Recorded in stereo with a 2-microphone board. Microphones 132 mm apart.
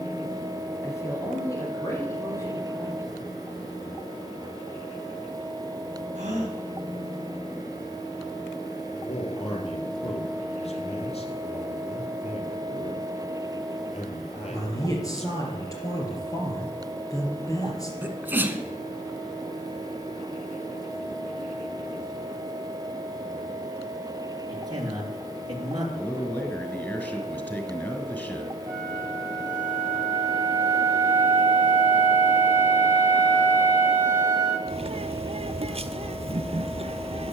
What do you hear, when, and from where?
0.8 s a man speaking: 20° left (ahead or behind), 3.5 m
6.2 s a gasp: 55° right (ahead or behind), 5 m
8.9 s a man speaking: 55° left (ahead or behind), 3.5 m
14.5 s a man speaking: 25° left (ahead or behind), 3.5 m
18.0 s a sneeze: 15° right (ahead or behind), 1.5 m
24.5 s a man speaking: 30° right (ahead or behind), 3 m
26.0 s a man speaking: 15° left (ahead or behind), 2.5 m
28.7 s a flute: 10° right (ahead or behind), 8 m
34.7 s a bird: 50° right (ahead or behind), 0.7 m